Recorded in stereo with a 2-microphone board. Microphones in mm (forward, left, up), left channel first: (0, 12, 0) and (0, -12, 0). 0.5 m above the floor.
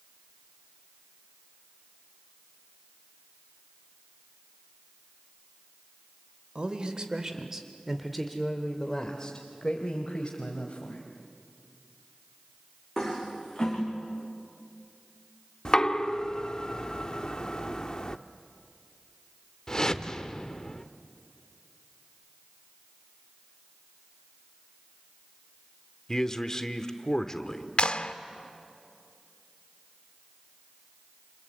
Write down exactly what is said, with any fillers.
All these expressions, and particularly the last, greatly increased my love for him. He is received cordially.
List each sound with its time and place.
6.5 s a man speaking: 45° right (ahead or behind), 1.7 m; by 11.1 s 45° left (ahead or behind), 2.5 m
13.0 s a toilet flushing: 10° left (ahead or behind), 7 m
15.7 s knocking: 35° left (ahead or behind), 0.8 m
19.7 s a whoosh: 30° left (ahead or behind), 1.0 m
26.1 s a man speaking: 25° left (ahead or behind), 1.4 m
27.8 s a clap: 50° left (ahead or behind), 0.8 m